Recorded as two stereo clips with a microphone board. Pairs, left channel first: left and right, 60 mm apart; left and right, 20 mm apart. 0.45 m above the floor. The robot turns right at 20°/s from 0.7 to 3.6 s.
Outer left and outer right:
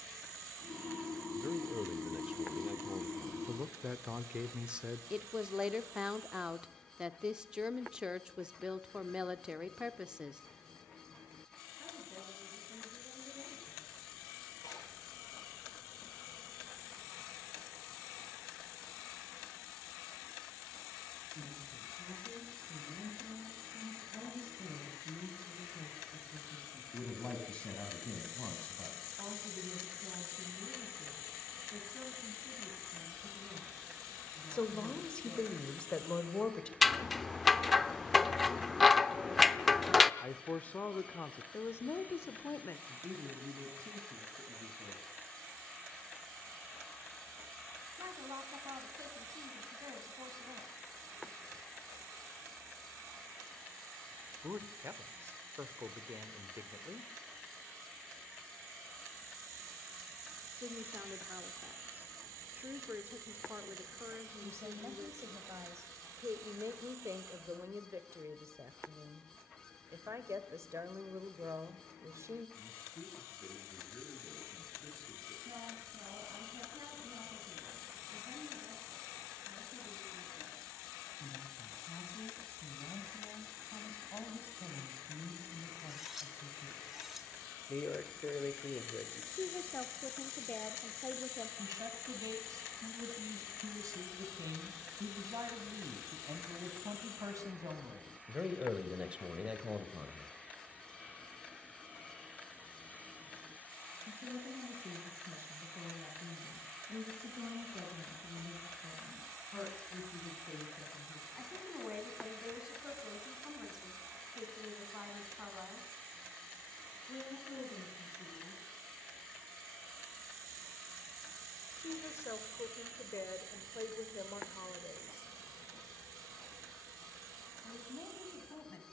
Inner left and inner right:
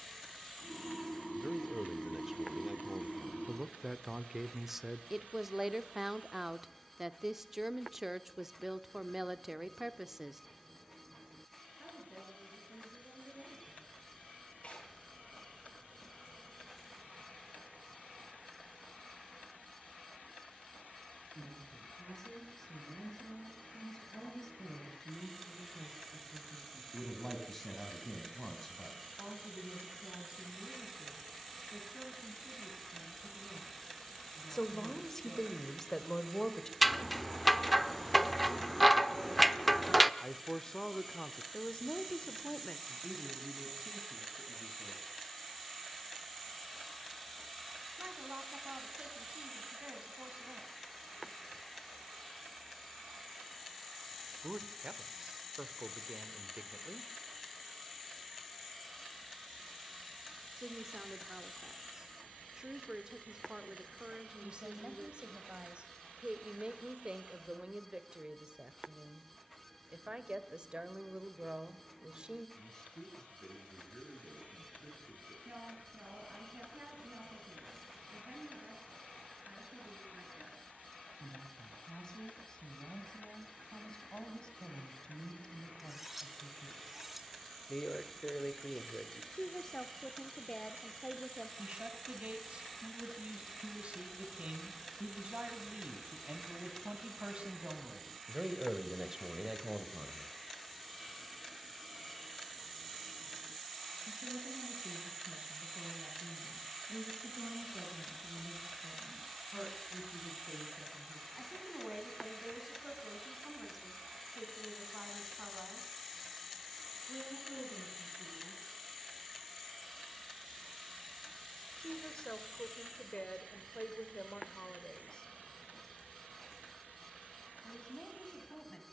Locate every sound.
1.4 s a man speaking: 15° right (ahead or behind), 0.7 m; by 3.4 s 20° right (ahead or behind), 0.7 m
3.5 s a man speaking: 15° right (ahead or behind), 0.8 m
5.1 s a woman speaking: 15° right (ahead or behind), 0.8 m
11.8 s a woman speaking: centre (ahead or behind), 7.5 m
14.6 s tearing paper: 85° left, 8 m
21.4 s a woman speaking: 20° left (ahead or behind), 7 m
26.9 s a man speaking: 20° left (ahead or behind), 3 m
29.2 s a woman speaking: 30° right (ahead or behind), 4 m
34.5 s a woman speaking: 20° left (ahead or behind), 1.6 m
36.8 s scissors: centre (ahead or behind), 0.7 m
40.2 s a man speaking: 30° left (ahead or behind), 0.8 m
41.5 s a woman speaking: 45° left (ahead or behind), 1.1 m
42.9 s a man speaking: 55° right (ahead or behind), 4 m
48.0 s a woman speaking: 75° right (ahead or behind), 3.5 m
54.4 s a man speaking: 45° right (ahead or behind), 1.2 m
60.6 s a woman speaking: 30° right (ahead or behind), 1.2 m
64.4 s a woman speaking: 55° right (ahead or behind), 2.5 m
66.2 s a woman speaking: 50° right (ahead or behind), 1.3 m
72.6 s a man speaking: 30° left (ahead or behind), 6.5 m
75.5 s a woman speaking: 80° right, 7 m
81.2 s a woman speaking: 40° left (ahead or behind), 2.5 m
85.8 s cutlery clinking: 5° right (ahead or behind), 2.5 m
87.7 s a man speaking: 30° left (ahead or behind), 1.6 m
89.3 s a woman speaking: 30° left (ahead or behind), 0.9 m
91.6 s a man speaking: 70° right (ahead or behind), 3 m
98.3 s a man speaking: 20° right (ahead or behind), 2 m
104.1 s a woman speaking: 45° right (ahead or behind), 6 m
109.5 s a woman speaking: 25° left (ahead or behind), 6 m
111.3 s a woman speaking: 10° right (ahead or behind), 5 m
117.1 s a woman speaking: 55° left (ahead or behind), 7 m
121.8 s a woman speaking: 50° left (ahead or behind), 2.0 m
127.6 s a woman speaking: 40° left (ahead or behind), 4 m